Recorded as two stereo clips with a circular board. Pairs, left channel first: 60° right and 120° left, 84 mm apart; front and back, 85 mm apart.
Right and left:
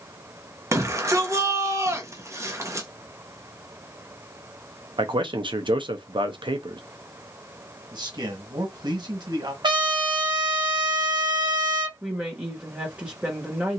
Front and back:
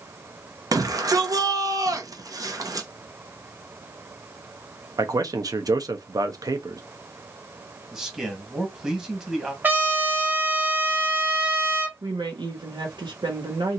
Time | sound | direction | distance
0.7 | a shout | 160° left | 0.9 m
5.0 | a man speaking | 135° left | 0.7 m
7.9 | a man speaking | 95° left | 1.4 m
9.6 | a trumpet | 115° left | 1.0 m
12.0 | a woman speaking | 165° right | 0.9 m